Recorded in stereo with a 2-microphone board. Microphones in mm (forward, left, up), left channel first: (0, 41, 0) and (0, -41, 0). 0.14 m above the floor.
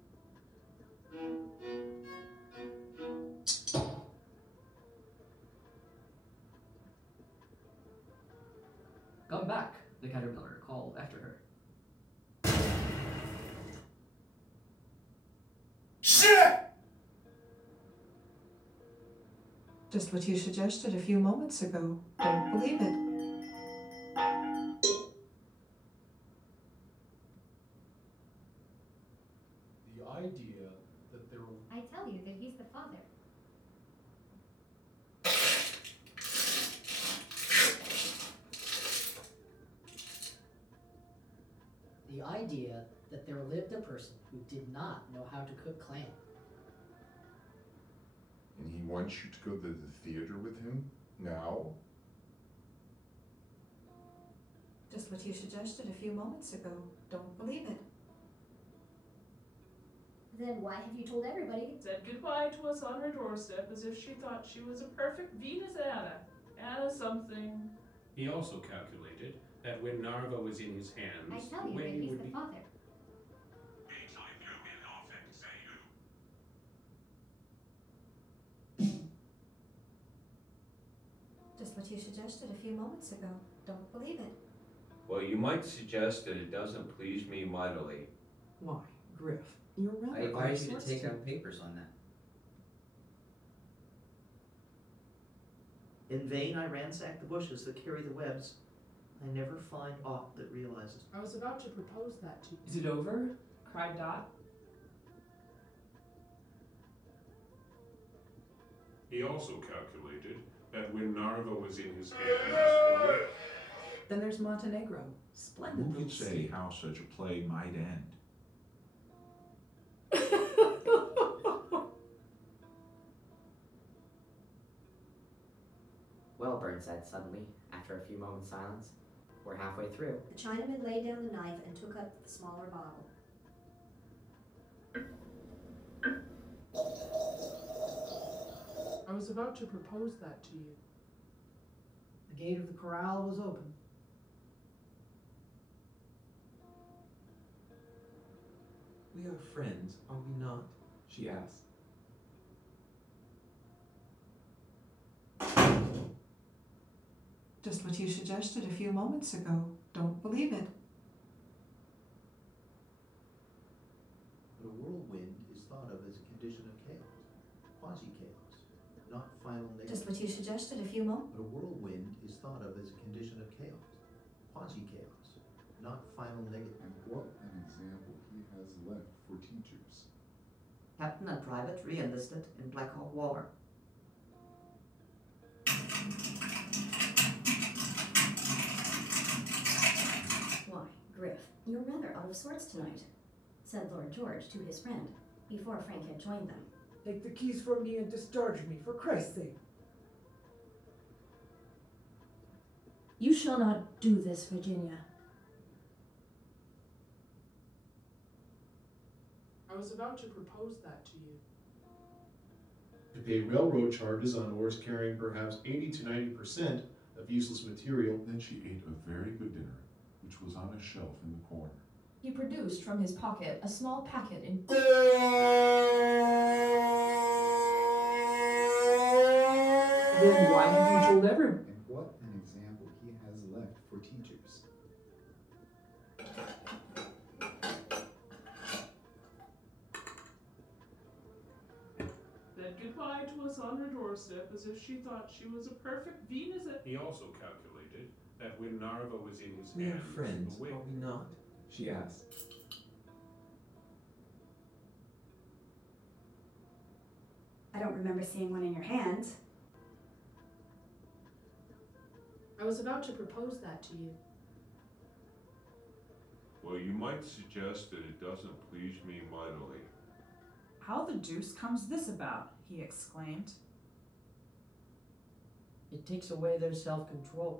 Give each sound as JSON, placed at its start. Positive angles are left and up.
{"t": 1.1, "sound": "a violin", "side_deg": -10, "distance_m": 1.8}
{"t": 3.5, "sound": "a gunshot", "side_deg": -5, "distance_m": 1.5}
{"t": 9.3, "sound": "a man speaking", "side_deg": 15, "distance_m": 1.1}
{"t": 12.4, "sound": "an explosion", "side_deg": 35, "distance_m": 1.2}
{"t": 16.0, "sound": "a shout", "side_deg": 30, "distance_m": 1.5}
{"t": 19.9, "sound": "a woman speaking", "side_deg": 5, "distance_m": 1.1}
{"t": 22.2, "sound": "a chime", "side_deg": -25, "distance_m": 0.8}
{"t": 24.8, "sound": "a cowbell", "side_deg": -35, "distance_m": 0.9}
{"t": 29.9, "sound": "a man speaking", "side_deg": -40, "distance_m": 1.3}
{"t": 31.7, "sound": "a woman speaking", "side_deg": 30, "distance_m": 1.6}
{"t": 35.2, "sound": "crushing", "side_deg": 5, "distance_m": 1.7}
{"t": 42.1, "sound": "a man speaking", "side_deg": -5, "distance_m": 1.4}
{"t": 48.6, "sound": "a man speaking", "side_deg": 5, "distance_m": 1.3}
{"t": 54.9, "sound": "a woman speaking", "side_deg": 30, "distance_m": 1.4}
{"t": 60.3, "sound": "a woman speaking", "side_deg": -25, "distance_m": 2.0}
{"t": 61.8, "sound": "a woman speaking", "side_deg": 25, "distance_m": 1.8}
{"t": 68.2, "sound": "a man speaking", "side_deg": 5, "distance_m": 2.0}
{"t": 71.3, "sound": "a woman speaking", "side_deg": 15, "distance_m": 1.0}
{"t": 73.9, "sound": "whispering", "side_deg": -30, "distance_m": 1.7}
{"t": 78.8, "sound": "a snare drum", "side_deg": 15, "distance_m": 1.7}
{"t": 81.6, "sound": "a woman speaking", "side_deg": -35, "distance_m": 1.9}
{"t": 85.1, "sound": "a man speaking", "side_deg": 5, "distance_m": 1.8}
{"t": 88.6, "sound": "a woman speaking", "side_deg": -25, "distance_m": 1.8}
{"t": 90.1, "sound": "a man speaking", "side_deg": -20, "distance_m": 2.0}
{"t": 96.1, "sound": "a man speaking", "side_deg": -25, "distance_m": 1.3}
{"t": 101.1, "sound": "a woman speaking", "side_deg": 45, "distance_m": 1.5}
{"t": 102.7, "sound": "a woman speaking", "side_deg": 20, "distance_m": 1.1}
{"t": 109.1, "sound": "a man speaking", "side_deg": -15, "distance_m": 1.8}
{"t": 112.1, "sound": "singing", "side_deg": 60, "distance_m": 1.0}
{"t": 114.1, "sound": "a woman speaking", "side_deg": 15, "distance_m": 1.4}
{"t": 115.6, "sound": "a man speaking", "side_deg": 5, "distance_m": 1.2}
{"t": 120.1, "sound": "a giggle", "side_deg": 20, "distance_m": 0.7}
{"t": 126.4, "sound": "a man speaking", "side_deg": 10, "distance_m": 1.7}
{"t": 130.3, "sound": "a woman speaking", "side_deg": -20, "distance_m": 1.2}
{"t": 134.9, "sound": "ticking", "side_deg": -10, "distance_m": 1.0}
{"t": 136.7, "sound": "boiling", "side_deg": -15, "distance_m": 1.3}
{"t": 139.1, "sound": "a woman speaking", "side_deg": 5, "distance_m": 1.2}
{"t": 142.3, "sound": "a man speaking", "side_deg": 15, "distance_m": 1.3}
{"t": 149.1, "sound": "a man speaking", "side_deg": -10, "distance_m": 1.3}
{"t": 155.4, "sound": "a door slam", "side_deg": -30, "distance_m": 0.8}
{"t": 157.6, "sound": "a woman speaking", "side_deg": -15, "distance_m": 1.0}
{"t": 164.6, "sound": "a man speaking", "side_deg": 15, "distance_m": 1.5}
{"t": 169.9, "sound": "a woman speaking", "side_deg": 0, "distance_m": 2.0}
{"t": 171.3, "sound": "a man speaking", "side_deg": -5, "distance_m": 1.2}
{"t": 176.8, "sound": "a man speaking", "side_deg": 30, "distance_m": 1.8}
{"t": 181.0, "sound": "a man speaking", "side_deg": -25, "distance_m": 1.0}
{"t": 185.7, "sound": "typing on a keyboard", "side_deg": 20, "distance_m": 2.0}
{"t": 190.7, "sound": "a woman speaking", "side_deg": 20, "distance_m": 1.5}
{"t": 197.1, "sound": "a woman speaking", "side_deg": 15, "distance_m": 1.3}
{"t": 203.2, "sound": "a woman speaking", "side_deg": 5, "distance_m": 1.3}
{"t": 209.7, "sound": "a woman speaking", "side_deg": 10, "distance_m": 1.8}
{"t": 213.1, "sound": "a man speaking", "side_deg": -30, "distance_m": 1.7}
{"t": 218.2, "sound": "a man speaking", "side_deg": -15, "distance_m": 1.1}
{"t": 222.2, "sound": "a woman speaking", "side_deg": 0, "distance_m": 1.8}
{"t": 224.7, "sound": "a shout", "side_deg": -30, "distance_m": 1.5}
{"t": 230.1, "sound": "a woman speaking", "side_deg": 30, "distance_m": 1.3}
{"t": 231.6, "sound": "a man speaking", "side_deg": -25, "distance_m": 1.6}
{"t": 236.2, "sound": "dishes clattering", "side_deg": 15, "distance_m": 1.0}
{"t": 239.9, "sound": "a drawer", "side_deg": 25, "distance_m": 0.6}
{"t": 242.6, "sound": "a woman speaking", "side_deg": -15, "distance_m": 1.5}
{"t": 246.8, "sound": "a man speaking", "side_deg": 25, "distance_m": 1.4}
{"t": 249.7, "sound": "a man speaking", "side_deg": -30, "distance_m": 2.0}
{"t": 252.3, "sound": "keys jangling", "side_deg": 15, "distance_m": 0.8}
{"t": 257.7, "sound": "a woman speaking", "side_deg": 10, "distance_m": 1.7}
{"t": 262.6, "sound": "a woman speaking", "side_deg": -10, "distance_m": 2.0}
{"t": 266.6, "sound": "a man speaking", "side_deg": -10, "distance_m": 1.1}
{"t": 270.8, "sound": "a woman speaking", "side_deg": -10, "distance_m": 1.1}
{"t": 275.9, "sound": "a man speaking", "side_deg": 0, "distance_m": 1.0}